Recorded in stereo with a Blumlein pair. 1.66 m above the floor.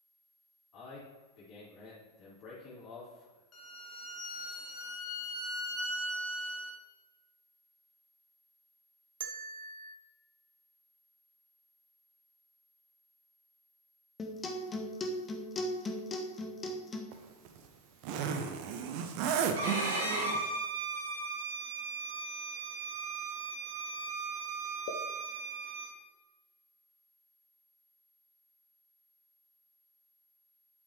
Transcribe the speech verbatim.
I began grant them breaking off.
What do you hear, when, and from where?
0.7 s a man speaking: 35° left, 4.5 m
3.5 s a violin: 30° left, 2.5 m
9.2 s a bell: 60° right, 0.8 m
14.2 s a guitar: 15° left, 1.3 m
17.1 s a zipper: 45° right, 0.9 m
19.6 s a violin: 60° right, 2.5 m
24.9 s a pop: 50° left, 1.3 m